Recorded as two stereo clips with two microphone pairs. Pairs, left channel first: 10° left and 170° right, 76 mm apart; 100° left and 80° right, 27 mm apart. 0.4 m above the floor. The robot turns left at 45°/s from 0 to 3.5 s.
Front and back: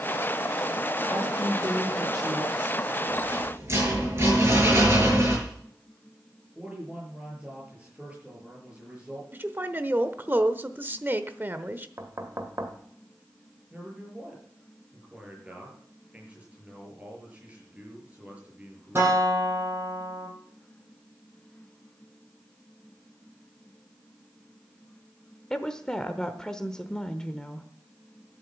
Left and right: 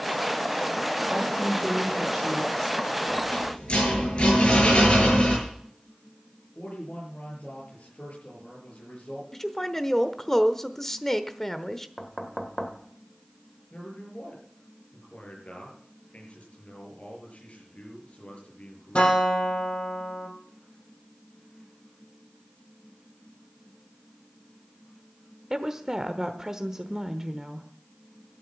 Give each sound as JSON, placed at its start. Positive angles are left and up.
{"t": 1.1, "sound": "a woman speaking", "azimuth_deg": -130, "distance_m": 6.5}
{"t": 3.1, "sound": "a rattle", "azimuth_deg": 155, "distance_m": 7.5}
{"t": 6.5, "sound": "a man speaking", "azimuth_deg": 120, "distance_m": 7.0}
{"t": 9.3, "sound": "a man speaking", "azimuth_deg": 165, "distance_m": 0.9}
{"t": 12.0, "sound": "knocking", "azimuth_deg": 175, "distance_m": 1.4}
{"t": 13.7, "sound": "a man speaking", "azimuth_deg": 120, "distance_m": 6.0}
{"t": 18.9, "sound": "a guitar", "azimuth_deg": 135, "distance_m": 6.5}
{"t": 25.5, "sound": "a woman speaking", "azimuth_deg": -55, "distance_m": 1.0}